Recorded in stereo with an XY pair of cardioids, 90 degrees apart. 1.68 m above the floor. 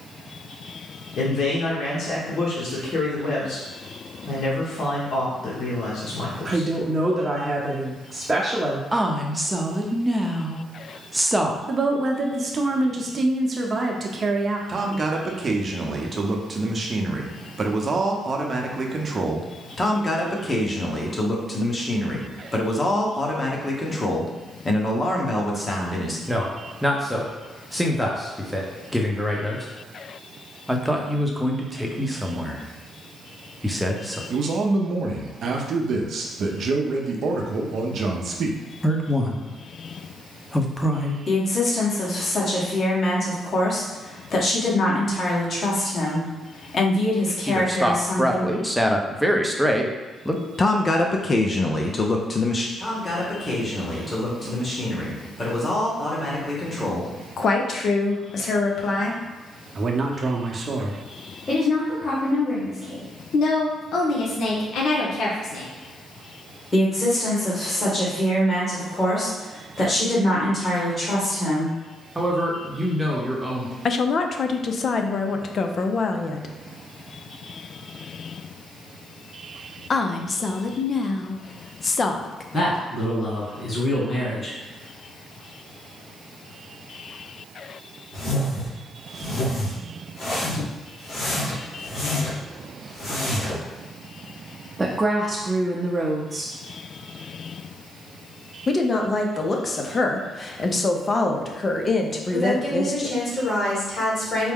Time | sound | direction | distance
1.2 | a man speaking | 60° left | 1.2 m
6.5 | a woman speaking | 20° right | 0.8 m
8.9 | a woman speaking | 10° right | 0.8 m
11.7 | a woman speaking | 40° right | 0.8 m
14.7 | a man speaking | 35° right | 0.8 m
19.8 | a man speaking | 25° left | 1.1 m
26.3 | a man speaking | straight ahead | 0.7 m
30.7 | a man speaking | straight ahead | 0.8 m
34.3 | a man speaking | 65° right | 0.6 m
38.8 | a man speaking | 15° left | 0.9 m
41.3 | a woman speaking | 45° left | 1.4 m
47.5 | a man speaking | straight ahead | 0.7 m
50.6 | a man speaking | 35° left | 0.5 m
52.8 | a man speaking | 35° left | 1.5 m
57.4 | a woman speaking | 55° left | 0.9 m
59.8 | a man speaking | 45° right | 0.8 m
61.5 | a woman speaking | 50° left | 1.5 m
63.3 | a woman speaking | 65° left | 0.9 m
66.7 | a woman speaking | 35° left | 1.6 m
72.2 | a man speaking | 15° right | 0.9 m
73.8 | a woman speaking | 50° left | 0.5 m
79.9 | a woman speaking | 40° left | 0.6 m
82.5 | a man speaking | 35° left | 2 m
88.1 | a whoosh | 55° left | 2 m
94.8 | a woman speaking | 20° right | 0.7 m
98.7 | a woman speaking | 35° left | 0.7 m
102.3 | a woman speaking | 45° left | 2.0 m